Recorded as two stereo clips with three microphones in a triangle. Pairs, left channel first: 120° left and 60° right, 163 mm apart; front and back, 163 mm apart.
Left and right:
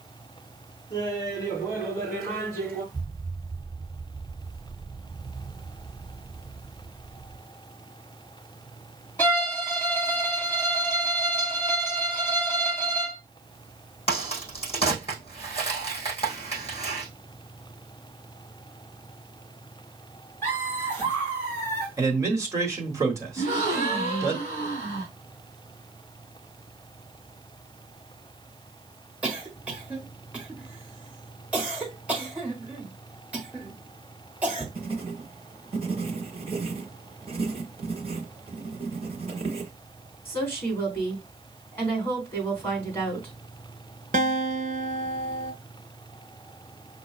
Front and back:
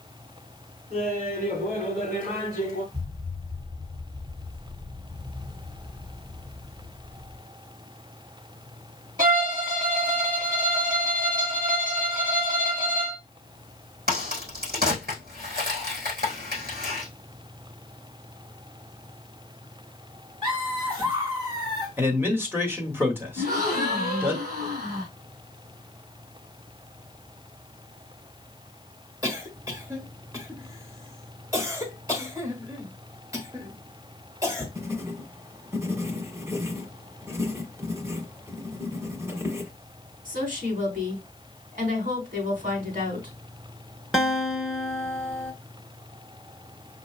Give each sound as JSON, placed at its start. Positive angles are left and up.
{"t": 0.9, "sound": "laughter", "azimuth_deg": 180, "distance_m": 3.5}
{"t": 2.9, "sound": "an explosion", "azimuth_deg": -130, "distance_m": 1.2}
{"t": 9.2, "sound": "a violin", "azimuth_deg": -165, "distance_m": 2.0}
{"t": 14.1, "sound": "a crack", "azimuth_deg": 170, "distance_m": 4.0}
{"t": 20.4, "sound": "laughter", "azimuth_deg": 180, "distance_m": 1.8}
{"t": 22.0, "sound": "a man speaking", "azimuth_deg": -115, "distance_m": 1.3}
{"t": 23.4, "sound": "a gasp", "azimuth_deg": 160, "distance_m": 2.5}
{"t": 29.2, "sound": "a cough", "azimuth_deg": -135, "distance_m": 1.4}
{"t": 34.8, "sound": "writing", "azimuth_deg": -110, "distance_m": 1.4}
{"t": 40.2, "sound": "a woman speaking", "azimuth_deg": -165, "distance_m": 3.5}
{"t": 44.1, "sound": "a guitar", "azimuth_deg": -90, "distance_m": 1.3}